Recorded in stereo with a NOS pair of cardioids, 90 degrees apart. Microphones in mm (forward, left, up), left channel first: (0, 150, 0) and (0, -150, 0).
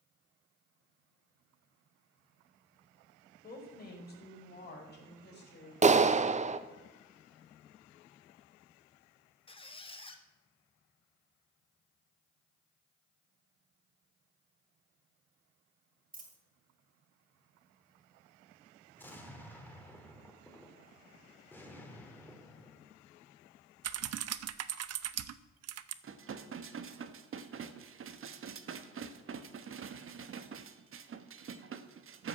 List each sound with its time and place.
3.4 s a woman speaking: 30° left, 4 m; by 5.7 s 35° left, 5.5 m
5.8 s a clap: 25° right, 0.8 m
9.5 s a squeak: 20° left, 1.4 m
16.1 s a dropped coin: 30° right, 2.5 m
19.0 s an explosion: 5° left, 2.5 m
23.8 s typing on a keyboard: 55° right, 0.7 m
26.0 s dishes clattering: 45° right, 1.0 m